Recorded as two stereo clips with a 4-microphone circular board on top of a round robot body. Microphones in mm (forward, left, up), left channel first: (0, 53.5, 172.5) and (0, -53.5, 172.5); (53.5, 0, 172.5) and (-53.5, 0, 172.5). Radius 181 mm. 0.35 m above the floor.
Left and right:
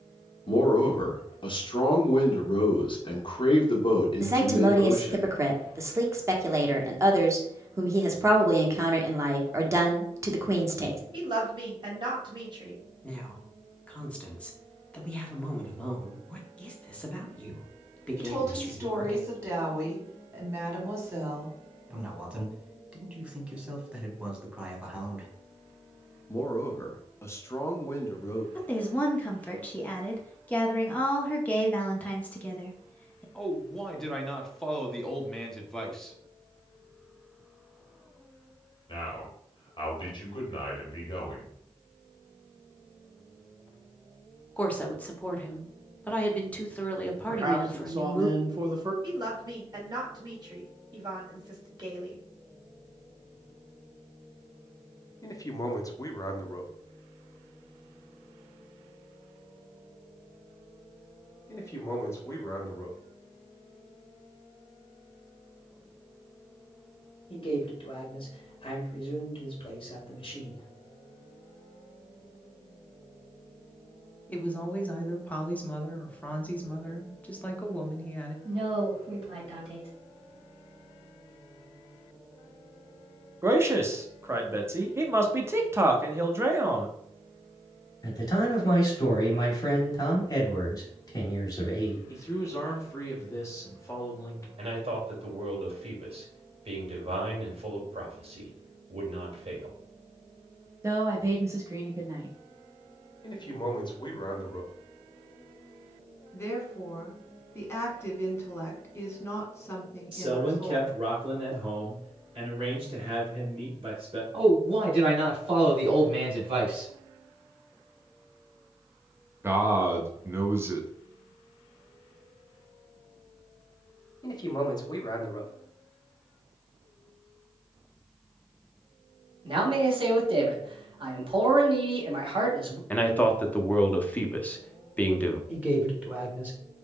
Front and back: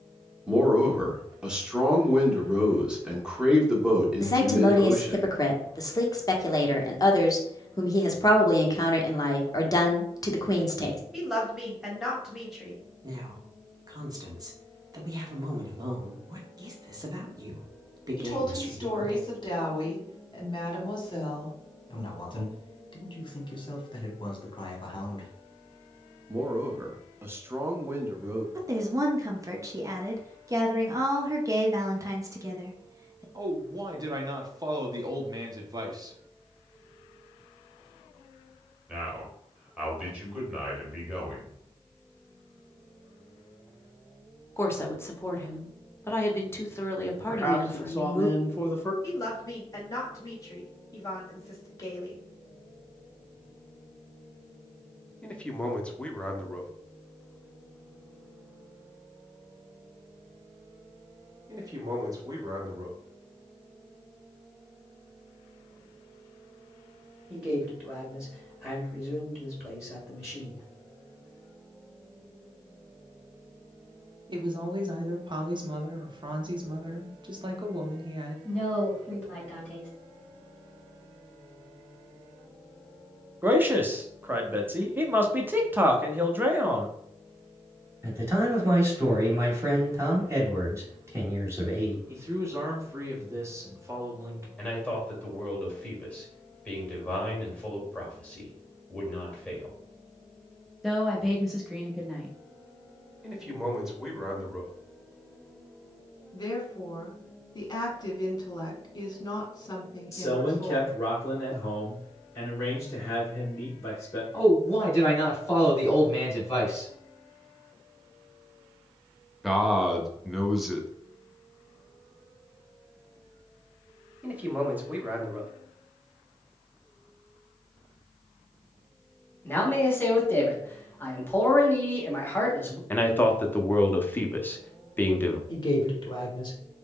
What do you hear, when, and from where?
0.5 s a man speaking: 100° left, 1.1 m
4.2 s a woman speaking: 40° right, 1.1 m
11.1 s a woman speaking: 95° right, 1.8 m
13.0 s a woman speaking: 160° left, 1.3 m
18.2 s a woman speaking: 35° right, 2 m
21.9 s a man speaking: 15° right, 1.5 m
26.3 s a man speaking: 130° left, 0.9 m
28.6 s a woman speaking: 155° left, 0.9 m
33.4 s a man speaking: 170° left, 1.0 m
38.9 s a man speaking: 105° left, 1.7 m
44.6 s a woman speaking: 30° left, 1.1 m
47.3 s a man speaking: 60° right, 1.2 m
49.0 s a woman speaking: 50° right, 2.0 m
55.2 s a man speaking: 70° left, 0.9 m
61.5 s a man speaking: 140° left, 1.5 m
67.3 s a man speaking: 95° left, 1.4 m
74.3 s a woman speaking: 160° left, 1.0 m
78.5 s a woman speaking: 100° right, 1.9 m
83.4 s a man speaking: 130° right, 0.9 m
88.0 s a man speaking: 125° left, 1.9 m
92.1 s a man speaking: 135° left, 1.4 m
94.6 s a man speaking: 80° right, 1.8 m
100.8 s a woman speaking: 90° right, 0.9 m
103.2 s a man speaking: 95° left, 1.4 m
106.3 s a woman speaking: 35° left, 1.3 m
110.1 s a man speaking: 60° right, 1.7 m
114.3 s a man speaking: 60° right, 2.0 m
119.4 s a man speaking: 95° right, 0.9 m
124.2 s a man speaking: 110° left, 1.1 m
129.4 s a man speaking: 65° right, 1.4 m
132.9 s a man speaking: 40° left, 0.8 m
135.5 s a man speaking: 20° right, 1.1 m